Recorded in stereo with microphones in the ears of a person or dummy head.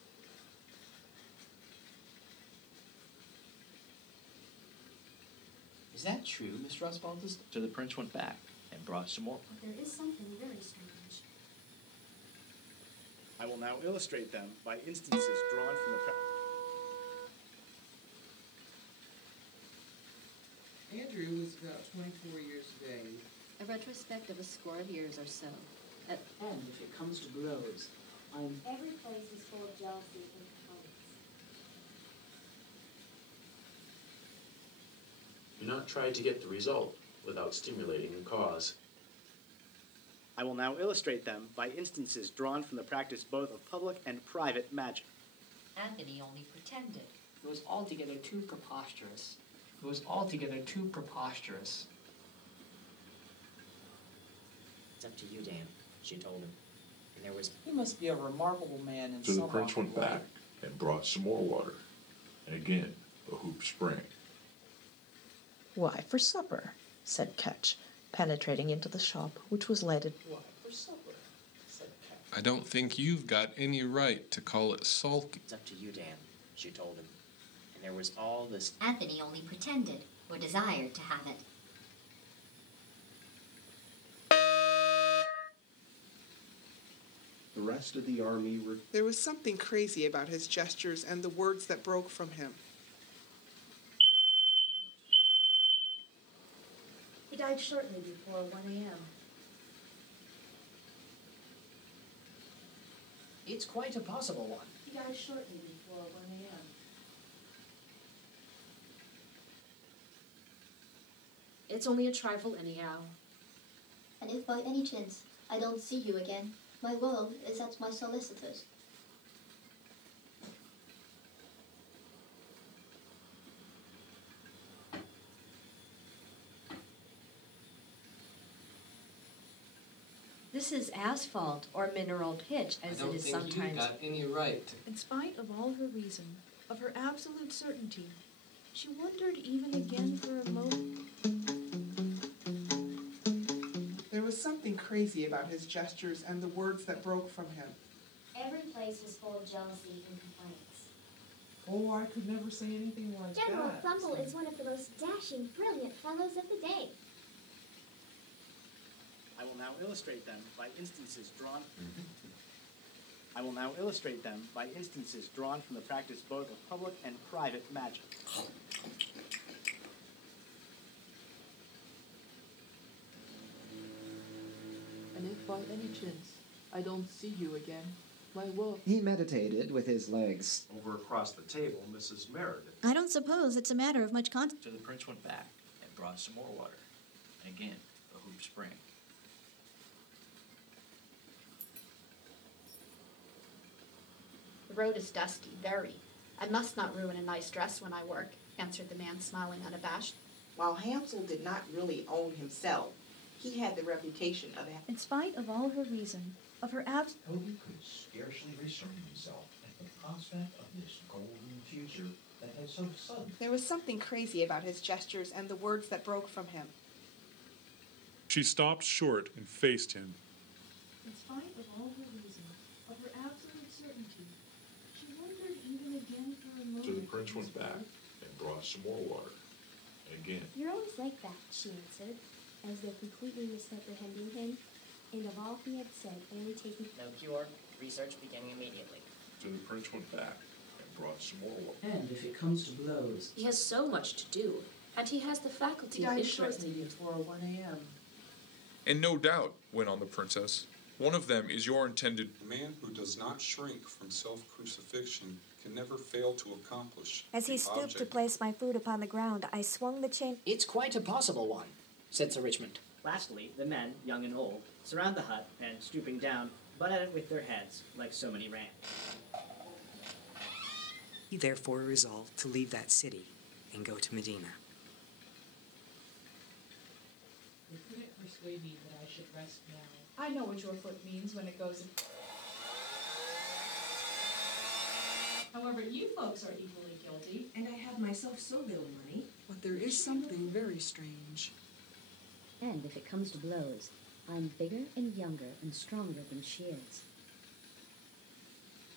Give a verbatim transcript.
Is that true, Mister Osbaldist? So the prince went back and brought some more. But there is something very strange. I will now illustrate them by instances drawn from the... Andrew was about twenty-four years of age. A retrospect of a score of years or so. At and if it comes to blows, I'm... Every place is full of jealousy and complaints. Do not try to get the result without stimulating the cause. I will now illustrate them by instances drawn from the practice both of public and private magic. Anthony only pretended. It was altogether too preposterous. It was altogether too preposterous. It's up to you, Dan, she told him. And there was... He must be a remarkable man in some way. So the prince went back and brought some more water. And again, a hoop sprang. Why, for supper, said Ketch, penetrating into the shop, which was lighted. Why, for supper, said Ketch. I don't think you've got any right to call it sulky. It's up to you, Dan, she told him. And there was all this... Anthony only pretended, or desired to have it. The rest of the army were... There was something crazy about his gestures and the words that broke from him. He died shortly before one A M It's quite a possible one. He died shortly before one A M It's only a trifle anyhow. And if by any chance I don't see you again, my world is at my solicitor's. This is asphalt or mineral pitch, as it is sometimes. I don't think you got any right. In spite of all her reason, of her absolute certainty, she wondered even again for a moment. There was something crazy about his gestures and the words that broke from him. Every place was full of jealousy and complaints. Oh, I could never say anything like that. General Thumble is one of the most dashing, brilliant fellows of the day. I will now illustrate them by instances drawn. I will now illustrate them by instances drawn from the practice both of public and private magic. And if by any chance I don't see you again, my will... He meditated with his legs. Over across the table, Missus Meredith. I don't suppose it's a matter of much con... So the prince went back and brought some more water. And again, a hoop sprang. The road is dusty, very. I must not ruin a nice dress when I work, answered the man, smiling unabashed. While Hansel did not really own himself, he had the reputation of... In spite of all her reason, of her abs... Toby could scarcely restrain himself at the prospect of this golden future that had so suddenly... There was something crazy about his gestures and the words that broke from him. She stopped short and faced him. In spite of all her reason, of her absolute certainty, she wondered even again for a moment... So the prince went back and brought some more water. And again... You're always like that, she answered, as though completely misapprehending him, and of all he had said, only taking... No cure, research beginning immediately. So the prince went back and brought some more water. And if it comes to blows... He has so much to do, and he has the faculty of interest... He died shortly before one A M And no doubt, went on the princess, one of them is your intended... A man who does not shrink from self-crucifixion can never fail to accomplish... As he stooped object. to place my food upon the ground, I swung the chain... It's quite a possible one, said Sir Richmond. Lastly, the men, young and old, surround the hut, and stooping down, butt at it with their heads, like so many rams. He therefore resolved to leave that city and go to Medina. You couldn't persuade me that I should rest now. I know what your foot means when it goes in. However, you folks are equally guilty. And I have myself so little money. But there is something very strange. And if it comes to blows, I'm bigger and younger and stronger than she is.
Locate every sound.
5.9 s a man speaking: 30° left (ahead or behind), 2.5 m
7.5 s a man speaking: 5° right (ahead or behind), 1.2 m
9.5 s a woman speaking: 15° left (ahead or behind), 6 m
13.4 s a man speaking: 50° right (ahead or behind), 1.3 m
15.1 s a guitar: 55° right (ahead or behind), 0.6 m
20.9 s a woman speaking: 50° left (ahead or behind), 5.5 m
23.6 s a woman speaking: 55° right (ahead or behind), 2.0 m
26.4 s a woman speaking: 25° left (ahead or behind), 9 m
28.6 s a woman speaking: 20° left (ahead or behind), 3 m
35.6 s a man speaking: 30° left (ahead or behind), 3.5 m
40.4 s a man speaking: 10° right (ahead or behind), 0.9 m
45.8 s a woman speaking: 35° right (ahead or behind), 3.5 m
47.4 s a man speaking: 30° left (ahead or behind), 3 m
49.8 s a man speaking: 5° left (ahead or behind), 5 m
55.0 s a man speaking: 50° right (ahead or behind), 2.5 m
57.6 s a woman speaking: 10° right (ahead or behind), 5 m
59.2 s a man speaking: 25° right (ahead or behind), 1.5 m
65.8 s a woman speaking: 20° left (ahead or behind), 0.7 m
70.2 s a woman speaking: 30° right (ahead or behind), 4.5 m
72.3 s a man speaking: 55° left (ahead or behind), 0.8 m
75.5 s a man speaking: 55° right (ahead or behind), 2 m
78.8 s a woman speaking: 70° right (ahead or behind), 2.5 m
84.3 s an alarm: 45° left (ahead or behind), 1.0 m
87.5 s a man speaking: 35° right (ahead or behind), 1.7 m
88.9 s a woman speaking: 35° left (ahead or behind), 0.6 m
94.0 s a fire alarm: 25° right (ahead or behind), 1.5 m
97.3 s a woman speaking: 50° right (ahead or behind), 3.5 m
103.5 s a man speaking: 5° left (ahead or behind), 5 m
104.9 s a woman speaking: 20° left (ahead or behind), 7 m
111.7 s a woman speaking: 75° right (ahead or behind), 2.5 m
114.2 s a woman speaking: 20° left (ahead or behind), 6.5 m
120.4 s a snare drum: 20° left (ahead or behind), 9 m
124.9 s a drawer: 25° left (ahead or behind), 8 m
130.5 s a woman speaking: 5° right (ahead or behind), 2 m
132.9 s a man speaking: 15° left (ahead or behind), 8 m
134.9 s a woman speaking: 60° left (ahead or behind), 1.3 m
139.7 s a guitar: 15° left (ahead or behind), 0.8 m
144.1 s a woman speaking: 25° right (ahead or behind), 4 m
148.3 s a woman speaking: 15° left (ahead or behind), 8.5 m
151.7 s a woman speaking: centre (ahead or behind), 5 m
153.3 s a woman speaking: 85° right, 3 m
159.4 s a man speaking: 75° right (ahead or behind), 3.5 m
161.8 s breathing: centre (ahead or behind), 1.7 m
163.3 s a man speaking: 15° left (ahead or behind), 1.1 m
168.1 s chewing: 55° left (ahead or behind), 2.5 m
173.1 s a microwave: 45° right (ahead or behind), 1.7 m
175.1 s a woman speaking: centre (ahead or behind), 1.4 m
178.9 s a man speaking: 55° right (ahead or behind), 0.8 m
180.7 s a man speaking: 15° left (ahead or behind), 6.5 m
182.8 s a woman speaking: 75° right (ahead or behind), 0.6 m
184.6 s a man speaking: 85° right, 3 m
191.6 s keys jangling: 5° left (ahead or behind), 1.5 m
194.7 s a woman speaking: 5° left (ahead or behind), 2.5 m
200.6 s a woman speaking: 5° left (ahead or behind), 3 m
204.9 s a woman speaking: 15° right (ahead or behind), 1.5 m
207.2 s a man speaking: 35° left (ahead or behind), 5.5 m
213.4 s a woman speaking: 25° left (ahead or behind), 1.3 m
218.3 s a man speaking: 45° right (ahead or behind), 0.6 m
221.0 s a woman speaking: 45° left (ahead or behind), 8 m
226.8 s a man speaking: 30° left (ahead or behind), 3.5 m
230.6 s a woman speaking: 10° left (ahead or behind), 1.6 m
237.0 s a man speaking: 15° right (ahead or behind), 3 m
239.4 s a man speaking: 60° right (ahead or behind), 3 m
241.8 s a woman speaking: 50° left (ahead or behind), 5.5 m
243.4 s a woman speaking: 75° right (ahead or behind), 3 m
245.9 s a woman speaking: 20° left (ahead or behind), 6.5 m
248.9 s a man speaking: 55° left (ahead or behind), 0.8 m
252.4 s a man speaking: 90° right, 3 m
257.3 s a woman speaking: 10° right (ahead or behind), 0.6 m
260.5 s a man speaking: 30° right (ahead or behind), 1.4 m
263.0 s a man speaking: 60° right (ahead or behind), 1.5 m
268.8 s a squeak: 15° right (ahead or behind), 3.5 m
271.3 s a man speaking: 65° left (ahead or behind), 0.7 m
277.7 s a woman speaking: 45° left (ahead or behind), 8 m
280.2 s a woman speaking: 5° right (ahead or behind), 3 m
282.0 s a blender: 10° right (ahead or behind), 3 m
285.5 s a woman speaking: 25° left (ahead or behind), 6 m
287.5 s a woman speaking: 50° left (ahead or behind), 7.5 m
289.5 s a woman speaking: 50° left (ahead or behind), 1.6 m
292.6 s a woman speaking: 40° right (ahead or behind), 0.8 m